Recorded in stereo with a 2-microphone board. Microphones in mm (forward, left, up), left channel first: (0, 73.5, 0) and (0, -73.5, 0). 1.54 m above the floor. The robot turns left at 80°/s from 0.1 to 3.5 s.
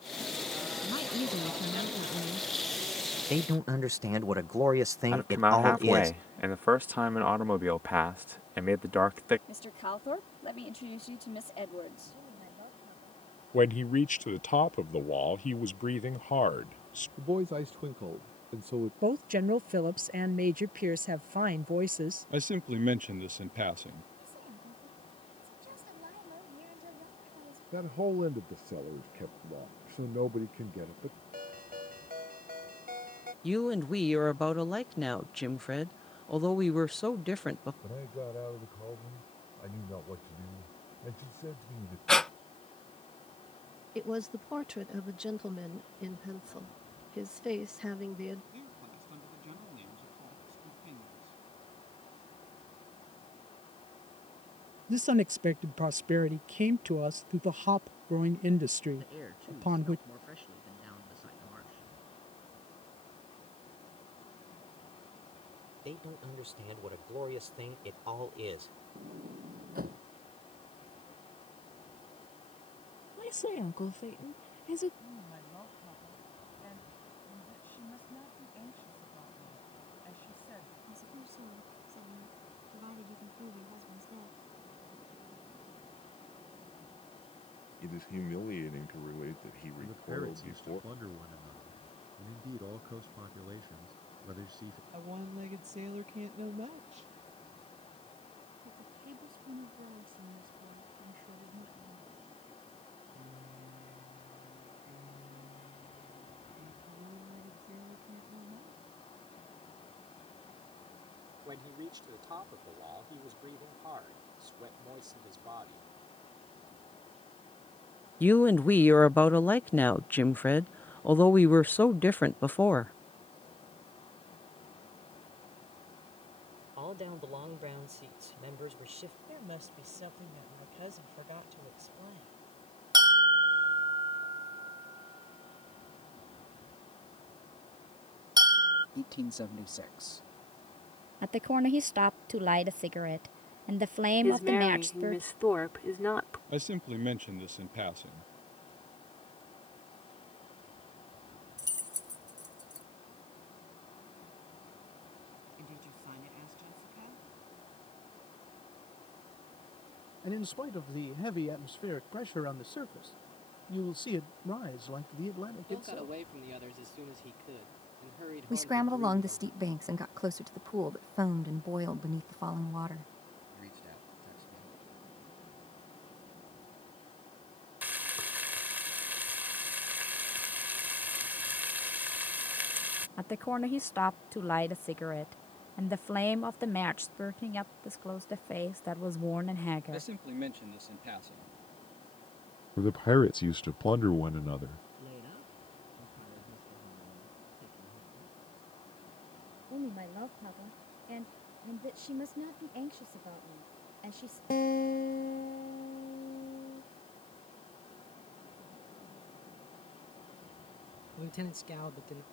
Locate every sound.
0.8 s a woman speaking: 160° left; by 2.5 s 25° left
3.3 s a man speaking: 5° right (ahead or behind); by 6.1 s 20° right (ahead or behind)
5.1 s a man speaking: 15° right (ahead or behind)
9.5 s a woman speaking: 45° left (ahead or behind)
12.1 s a woman speaking: 70° right (ahead or behind)
13.5 s a man speaking: 60° left (ahead or behind)
17.2 s a man speaking: 45° right (ahead or behind)
19.0 s a woman speaking: 70° right (ahead or behind)
22.3 s a man speaking: 65° right (ahead or behind)
24.1 s a woman speaking: 75° right (ahead or behind)
27.7 s a man speaking: 80° right
31.3 s a ringtone: 80° right
33.4 s a woman speaking: centre (ahead or behind)
37.8 s a man speaking: 20° left (ahead or behind)
42.1 s breathing: 5° left (ahead or behind)
44.0 s a woman speaking: 5° right (ahead or behind)
48.5 s a man speaking: 45° right (ahead or behind)
54.9 s a woman speaking: 60° right (ahead or behind)
59.0 s a man speaking: 5° right (ahead or behind)
65.8 s a man speaking: 45° right (ahead or behind)
69.0 s a sliding door: 80° right
73.2 s a woman speaking: 60° left (ahead or behind)
75.0 s a woman speaking: 15° left (ahead or behind)
80.9 s a woman speaking: 45° right (ahead or behind)
87.8 s a man speaking: 80° left
89.8 s a man speaking: 25° right (ahead or behind)
94.9 s a woman speaking: 50° right (ahead or behind)
98.7 s a woman speaking: 75° right (ahead or behind)
103.2 s a piano: 85° right
106.8 s a woman speaking: 55° right (ahead or behind)
111.5 s a man speaking: 30° right (ahead or behind)
118.2 s a woman speaking: 15° left (ahead or behind)
126.8 s a man speaking: 50° right (ahead or behind)
129.3 s a woman speaking: 50° right (ahead or behind)
132.9 s a bell: 30° right (ahead or behind)
138.9 s a man speaking: 30° left (ahead or behind)
141.2 s a woman speaking: 60° right (ahead or behind)
144.2 s a woman speaking: 10° left (ahead or behind)
146.5 s a man speaking: 60° right (ahead or behind)
151.6 s keys jangling: 25° right (ahead or behind)
155.6 s a woman speaking: 65° right (ahead or behind)
160.2 s a man speaking: 35° left (ahead or behind)
165.7 s a man speaking: 60° right (ahead or behind)
168.5 s a woman speaking: 25° right (ahead or behind)
173.5 s a man speaking: 90° right
177.8 s frying: 10° right (ahead or behind)
183.2 s a woman speaking: 15° left (ahead or behind)
189.9 s a man speaking: 85° right
192.8 s a man speaking: 35° left (ahead or behind)
195.0 s a woman speaking: 65° right (ahead or behind)
199.7 s a woman speaking: 75° right (ahead or behind)
204.5 s a guitar: 80° left
211.2 s a man speaking: 80° left